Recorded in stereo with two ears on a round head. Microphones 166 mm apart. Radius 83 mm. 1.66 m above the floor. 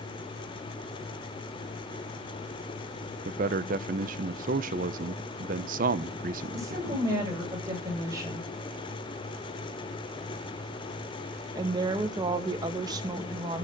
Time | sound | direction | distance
3.2 | a man speaking | 45° right (ahead or behind) | 1.0 m
6.5 | a woman speaking | 20° right (ahead or behind) | 9.5 m
11.6 | a woman speaking | 20° right (ahead or behind) | 2.5 m